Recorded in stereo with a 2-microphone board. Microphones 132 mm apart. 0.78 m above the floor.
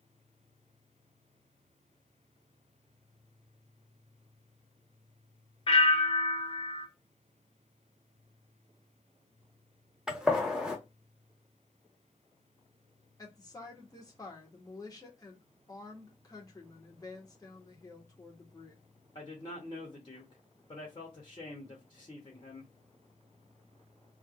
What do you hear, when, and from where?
5.7 s a bell: 45° left (ahead or behind), 0.7 m
10.1 s a gunshot: 5° right (ahead or behind), 0.8 m
13.2 s a woman speaking: 30° left (ahead or behind), 1.2 m
19.1 s a man speaking: 40° left (ahead or behind), 1.1 m